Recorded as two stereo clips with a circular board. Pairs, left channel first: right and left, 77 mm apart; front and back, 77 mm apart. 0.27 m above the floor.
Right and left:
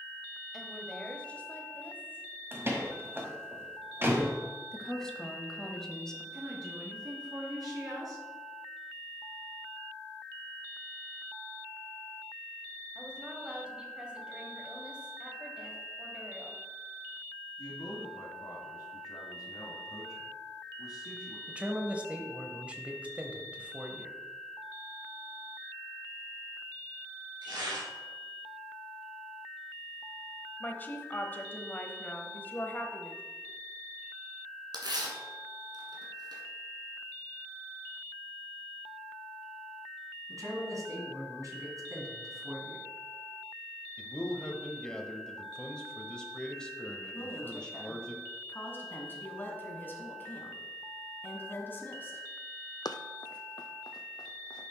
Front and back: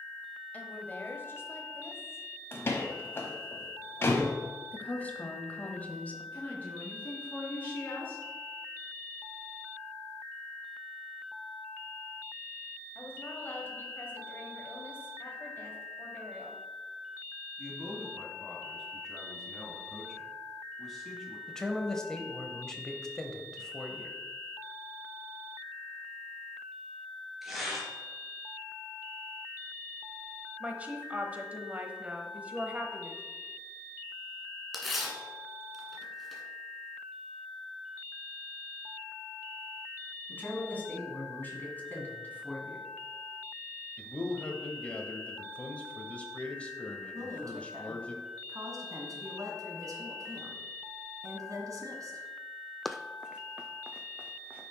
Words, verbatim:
And were theirs just like this? The Coast Guard cottages. Can I do anything for you, she asked. I was not allowed to be present during her illness, at her death, or burial. The abode of my fathers, which I was now approaching, was situated. The term of the state warden should be extended to four years. My chief object in life now is your happiness. The term of the state warden should be extended to four years. It will have been gathered that the funds for this great experiment were furnished largely, caused them to be led through his whole camp, and then dismissed.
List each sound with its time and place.
0.5 s a woman speaking: 10° right, 1.2 m; by 2.3 s 35° right, 1.7 m
2.5 s a door slam: 45° left, 1.3 m
4.7 s a woman speaking: 20° right, 1.0 m
6.3 s a woman speaking: 65° left, 3.5 m
12.9 s a woman speaking: 30° left, 1.7 m
17.6 s a man speaking: 90° right, 2.5 m
21.5 s a man speaking: 65° left, 0.9 m
27.4 s tearing paper: 95° left, 3 m
30.6 s a woman speaking: 125° right, 1.1 m
34.7 s tearing paper: 95° left, 1.7 m
40.3 s a man speaking: 65° left, 2.5 m
44.0 s a man speaking: 35° right, 1.0 m
47.1 s a woman speaking: 150° right, 2.0 m
52.9 s running footsteps: 90° right, 0.5 m; by 54.6 s 110° right, 1.7 m